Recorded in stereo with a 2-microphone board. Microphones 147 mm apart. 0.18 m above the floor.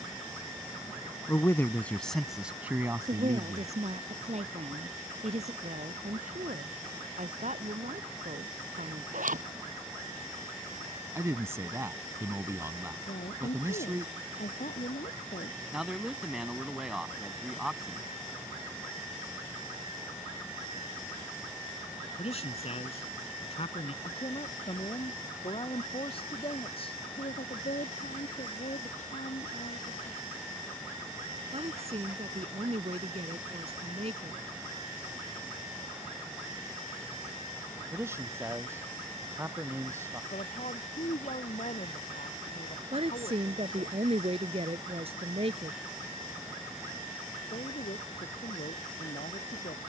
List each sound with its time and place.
1.3 s a man speaking: 20° left (ahead or behind); by 3.7 s 35° right (ahead or behind)
3.1 s a woman speaking: 50° right (ahead or behind)
5.6 s a woman speaking: 60° right (ahead or behind)
9.1 s a zipper: 70° right (ahead or behind)
11.2 s a man speaking: 20° right (ahead or behind)
13.1 s a woman speaking: 70° left (ahead or behind)
15.7 s a man speaking: 5° right (ahead or behind)
22.2 s a man speaking: 45° left (ahead or behind)
24.0 s a man speaking: 40° left (ahead or behind)
27.2 s a woman speaking: 60° left (ahead or behind)
31.5 s a woman speaking: 45° right (ahead or behind)
37.9 s a man speaking: 15° right (ahead or behind)
40.3 s a woman speaking: 55° left (ahead or behind)
42.9 s a woman speaking: 45° right (ahead or behind)
47.5 s a woman speaking: 60° left (ahead or behind)